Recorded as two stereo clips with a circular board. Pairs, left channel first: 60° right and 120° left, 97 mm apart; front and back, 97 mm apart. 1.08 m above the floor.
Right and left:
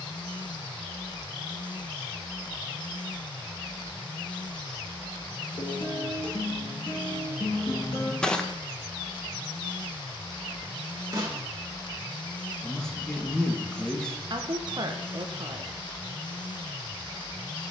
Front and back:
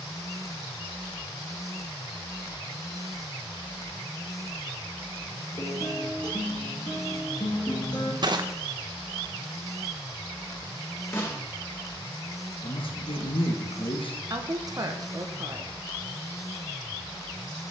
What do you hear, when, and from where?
5.6 s a guitar: 40° right, 1.8 m
8.2 s crushing: 140° right, 0.8 m
11.1 s a snare drum: 65° left, 1.7 m
12.6 s a man speaking: 20° left, 1.2 m
14.3 s a woman speaking: 140° left, 1.1 m